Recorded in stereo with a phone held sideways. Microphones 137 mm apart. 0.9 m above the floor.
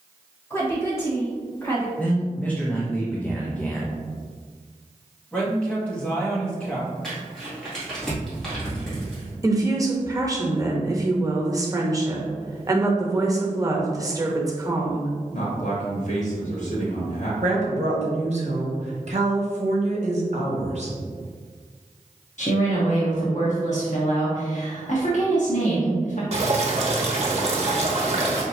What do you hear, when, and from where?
0.5 s a woman speaking: 20° left (ahead or behind), 1.5 m
2.0 s a man speaking: 10° left (ahead or behind), 0.6 m
5.3 s a man speaking: 10° left (ahead or behind), 1.3 m
7.0 s crumpling: 5° left (ahead or behind), 1.8 m
9.4 s a woman speaking: 25° right (ahead or behind), 0.8 m
15.3 s a man speaking: 60° left (ahead or behind), 1.5 m
17.4 s a woman speaking: 55° right (ahead or behind), 1.1 m
22.4 s a woman speaking: 60° left (ahead or behind), 1.0 m
26.3 s dripping: 45° right (ahead or behind), 0.8 m